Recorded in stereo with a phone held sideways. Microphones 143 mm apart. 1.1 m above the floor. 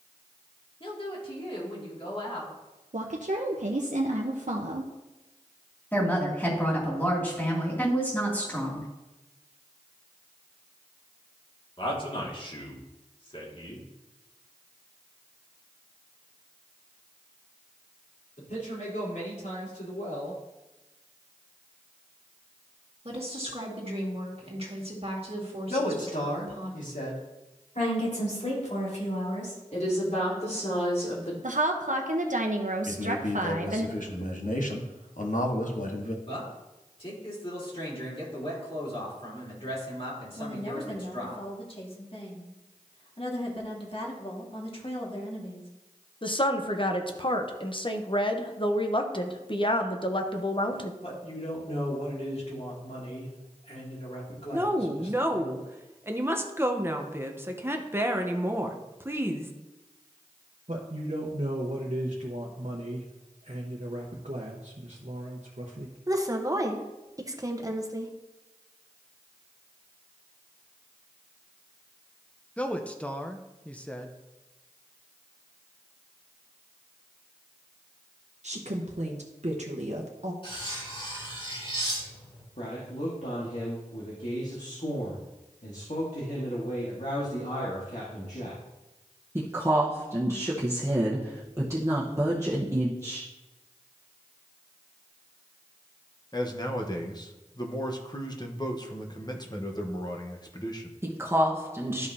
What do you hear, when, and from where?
0.8 s a woman speaking: 45° left (ahead or behind), 2.5 m
2.9 s a woman speaking: 65° right (ahead or behind), 0.7 m
5.9 s a woman speaking: 15° left (ahead or behind), 2.5 m
11.8 s a man speaking: 40° left (ahead or behind), 2 m
18.4 s a man speaking: 80° left, 3.5 m
23.1 s a woman speaking: 45° right (ahead or behind), 2.0 m
25.7 s a man speaking: 75° left (ahead or behind), 2 m
27.8 s a woman speaking: 65° left (ahead or behind), 4 m
29.7 s a woman speaking: 60° left (ahead or behind), 4 m
31.4 s a woman speaking: 70° right (ahead or behind), 0.9 m
32.9 s a man speaking: 75° left (ahead or behind), 1.3 m
36.2 s a man speaking: 45° left (ahead or behind), 3.5 m
40.4 s a woman speaking: 45° left (ahead or behind), 1.8 m
46.2 s a woman speaking: 40° left (ahead or behind), 0.8 m
51.0 s a man speaking: 50° left (ahead or behind), 2.5 m
54.5 s a woman speaking: 15° right (ahead or behind), 0.8 m
60.7 s a man speaking: 55° right (ahead or behind), 1.0 m
66.1 s a woman speaking: 25° right (ahead or behind), 0.9 m
72.6 s a man speaking: 10° left (ahead or behind), 0.7 m
78.4 s a woman speaking: 60° right (ahead or behind), 0.9 m
80.4 s cutlery clinking: 40° left (ahead or behind), 2.5 m
82.6 s a man speaking: 65° left (ahead or behind), 1.5 m
89.3 s a woman speaking: 20° right (ahead or behind), 1.0 m
96.3 s a man speaking: 30° left (ahead or behind), 0.9 m
101.0 s a woman speaking: 15° right (ahead or behind), 1.2 m